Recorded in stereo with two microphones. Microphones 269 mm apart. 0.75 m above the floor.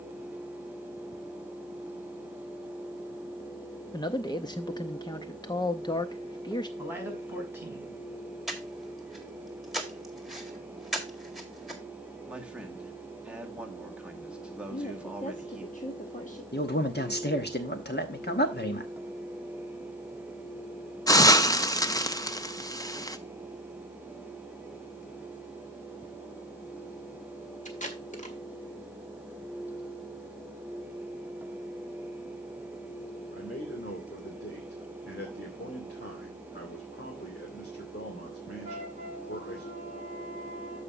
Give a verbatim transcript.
Another day, the simpleton encountered tall, dark, fierce... Alive fourteen. My friend, add one more kindness to those yeah, you've already healed. The old woman downstairs didn't want to let me come up very much.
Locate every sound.
3.9 s a man speaking: 15° left (ahead or behind), 0.5 m
6.8 s a man speaking: 10° right (ahead or behind), 5.5 m
8.5 s breathing: centre (ahead or behind), 1.9 m
12.2 s a man speaking: 5° right (ahead or behind), 1.7 m
14.7 s a woman speaking: 30° left (ahead or behind), 1.3 m
16.5 s a man speaking: 40° left (ahead or behind), 1.0 m
21.1 s a hiss: 15° left (ahead or behind), 0.7 m
27.6 s tape being pulled: 30° left (ahead or behind), 1.9 m
33.3 s a man speaking: 45° left (ahead or behind), 2.5 m
38.6 s a flute: 60° left (ahead or behind), 3.5 m